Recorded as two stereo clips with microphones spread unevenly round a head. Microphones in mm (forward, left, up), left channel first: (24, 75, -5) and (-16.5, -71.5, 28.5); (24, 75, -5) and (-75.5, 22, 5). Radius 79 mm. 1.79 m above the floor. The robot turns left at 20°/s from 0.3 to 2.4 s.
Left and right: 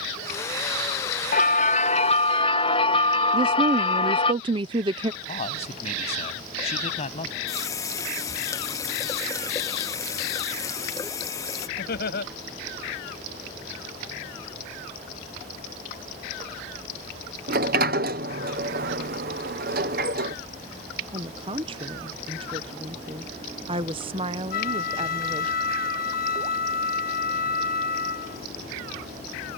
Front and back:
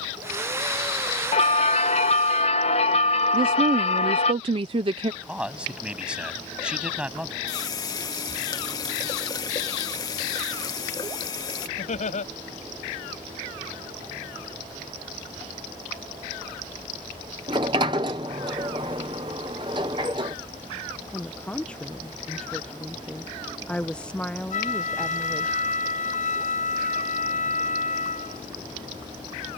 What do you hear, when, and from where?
1.3 s a bell: 35° left; by 4.3 s 15° left
3.3 s a woman speaking: 140° right
5.2 s a man speaking: 130° left
7.5 s a running tap: straight ahead
11.8 s laughter: 45° left
17.5 s a sliding door: 95° right
21.1 s a woman speaking: 60° right
24.5 s a flute: 40° left